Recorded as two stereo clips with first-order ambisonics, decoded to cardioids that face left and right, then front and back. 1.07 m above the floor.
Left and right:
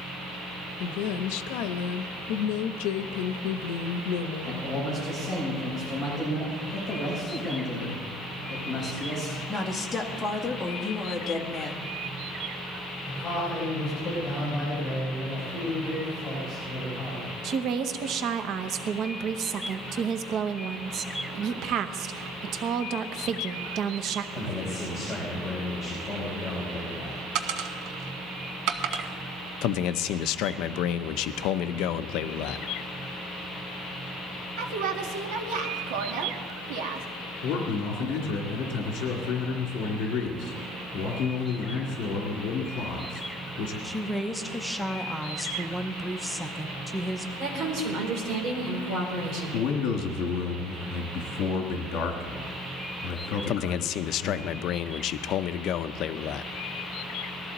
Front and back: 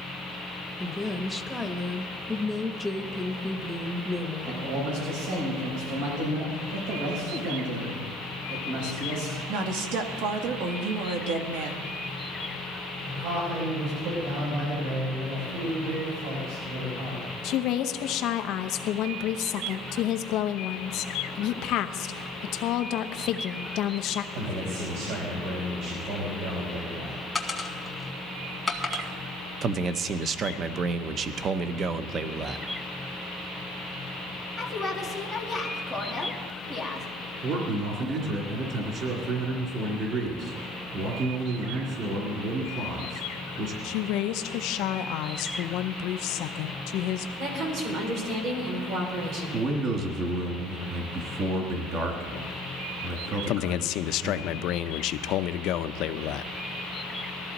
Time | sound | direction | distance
0.8 | a woman speaking | 85° left | 0.9 m
4.5 | a man speaking | 175° right | 6.5 m
9.5 | a woman speaking | 165° left | 2 m
13.1 | a man speaking | 160° left | 8 m
17.4 | a woman speaking | 40° right | 0.9 m
24.3 | a man speaking | 175° left | 5 m
27.4 | a dropped coin | 85° right | 1.5 m
29.6 | a man speaking | 120° left | 0.6 m
34.6 | a woman speaking | 85° right | 2.5 m
37.4 | a man speaking | 130° left | 3 m
43.8 | a woman speaking | straight ahead | 0.7 m
47.4 | a woman speaking | 140° right | 4 m
49.5 | a man speaking | 125° left | 2 m
53.5 | a man speaking | 40° left | 0.5 m